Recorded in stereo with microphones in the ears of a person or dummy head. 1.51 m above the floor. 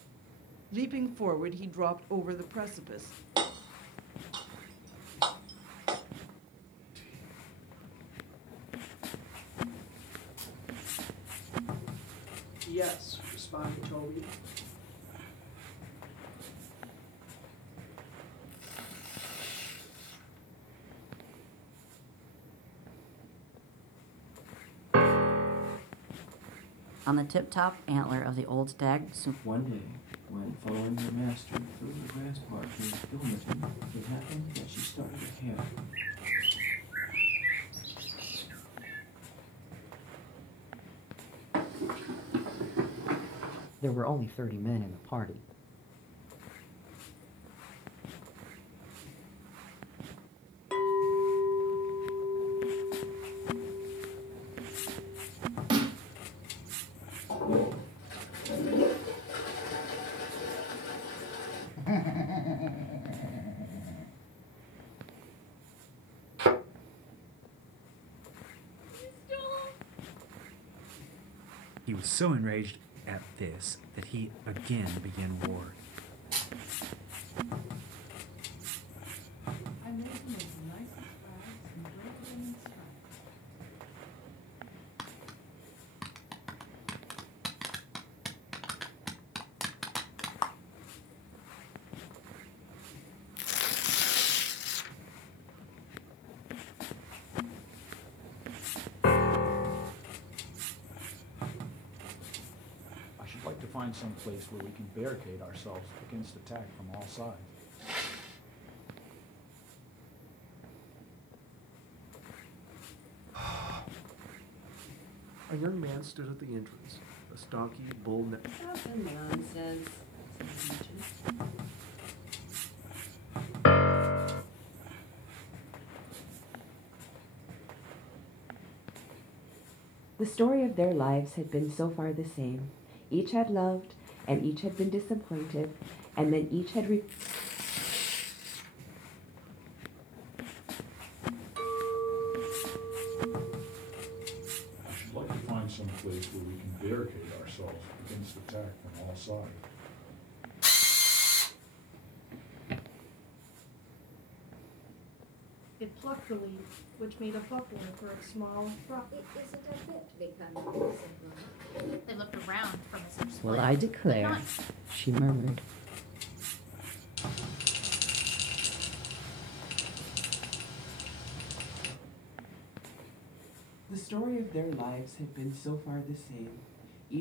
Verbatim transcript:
Leaping forward, he dropped over the precipice. Yes, responded Toby. On the tip-top antler of the old stag. One day, when following her master through the grass park near Gilmerton, it happened that she started a calf. There were only thirty men in the party. He was so enraged at this that he again began war. I made them as nice as flags and break them in I'd like to find some place where we can barricade ourselves against attack from all sides. A young man stood at the entrance, a stocky, bull-necked... What nonsense, said The story of their lives had been so far the same. Each had loved, and each had been disappointed, and then each had re- I should like to find some place where we can barricade ourselves against attack from all sides. It plucked the leaf, which made a buckler for its small frock. It isn't a bit becoming simple. They looked around from a such Well, I declare, she murmured. The story of their lives had been so far the same.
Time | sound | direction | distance
0.7 | a woman speaking | 45° right (ahead or behind) | 0.6 m
3.4 | hammering | 25° right (ahead or behind) | 1.2 m
7.0 | whispering | 40° right (ahead or behind) | 3 m
10.4 | a camera shutter | 15° left (ahead or behind) | 1.3 m
12.7 | a woman speaking | 55° left (ahead or behind) | 2.5 m
18.5 | tearing paper | 10° left (ahead or behind) | 1.4 m
24.9 | a piano | 70° right (ahead or behind) | 1.2 m
27.1 | a man speaking | 70° right (ahead or behind) | 0.6 m
29.4 | a man speaking | 85° left | 3 m
35.9 | a bird | 10° right (ahead or behind) | 0.8 m
41.5 | running footsteps | 55° right (ahead or behind) | 3 m
43.8 | a man speaking | 10° left (ahead or behind) | 0.8 m
50.7 | a clink | 10° left (ahead or behind) | 0.9 m
55.7 | a snare drum | 25° right (ahead or behind) | 1.0 m
57.3 | a toilet flushing | 75° left (ahead or behind) | 3 m
61.8 | laughter | 85° left | 2.5 m
66.4 | a thud | 60° right (ahead or behind) | 3 m
68.9 | crying | 40° left (ahead or behind) | 0.8 m
71.9 | a man speaking | 60° right (ahead or behind) | 0.6 m
76.3 | a camera shutter | 25° right (ahead or behind) | 3 m
79.8 | a woman speaking | 55° left (ahead or behind) | 2.5 m
85.0 | tapping | centre (ahead or behind) | 0.8 m
90.4 | a clap | 25° left (ahead or behind) | 0.6 m
93.4 | tearing paper | 50° left (ahead or behind) | 0.6 m
99.0 | a piano | 50° left (ahead or behind) | 0.8 m
103.2 | a man speaking | 5° right (ahead or behind) | 1.2 m
107.8 | a whoosh | 5° right (ahead or behind) | 1.3 m
113.3 | breathing | 80° right | 3.5 m
115.5 | a man speaking | 75° right (ahead or behind) | 0.9 m
118.5 | a woman speaking | 35° left (ahead or behind) | 2 m
123.7 | a piano | 60° left (ahead or behind) | 0.6 m
130.2 | a woman speaking | 5° left (ahead or behind) | 0.6 m
137.1 | tearing paper | 40° left (ahead or behind) | 1.0 m
141.6 | a clink | 80° right | 3.5 m
144.9 | a man speaking | 35° right (ahead or behind) | 3 m
150.6 | a drill | 70° left (ahead or behind) | 1.8 m
151.9 | a drawer | 50° right (ahead or behind) | 0.9 m
155.8 | a woman speaking | 45° left (ahead or behind) | 3 m
159.1 | a woman speaking | 60° right (ahead or behind) | 3.5 m
160.6 | a toilet flushing | centre (ahead or behind) | 2 m
162.1 | a woman speaking | 80° left | 1.5 m
163.4 | a woman speaking | 40° right (ahead or behind) | 0.5 m
167.2 | a bell | 25° left (ahead or behind) | 1.8 m
173.9 | a woman speaking | 35° left (ahead or behind) | 2 m